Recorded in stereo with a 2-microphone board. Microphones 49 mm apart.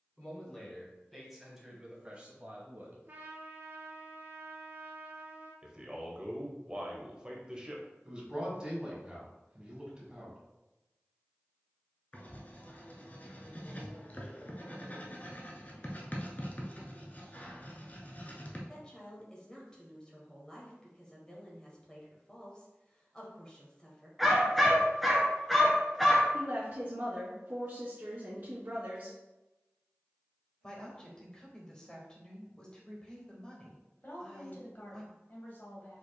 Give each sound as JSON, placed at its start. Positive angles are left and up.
{"t": 0.2, "sound": "a man speaking", "side_deg": 20, "distance_m": 2.0}
{"t": 3.1, "sound": "a trumpet", "side_deg": -45, "distance_m": 1.2}
{"t": 5.6, "sound": "a man speaking", "side_deg": -20, "distance_m": 1.0}
{"t": 8.1, "sound": "a man speaking", "side_deg": -20, "distance_m": 2.0}
{"t": 12.1, "sound": "writing", "side_deg": 35, "distance_m": 0.9}
{"t": 18.7, "sound": "a woman speaking", "side_deg": 20, "distance_m": 1.3}
{"t": 24.2, "sound": "a dog barking", "side_deg": 0, "distance_m": 1.2}
{"t": 26.3, "sound": "a woman speaking", "side_deg": -50, "distance_m": 1.8}
{"t": 30.6, "sound": "a woman speaking", "side_deg": 20, "distance_m": 1.1}
{"t": 34.0, "sound": "a woman speaking", "side_deg": 45, "distance_m": 1.4}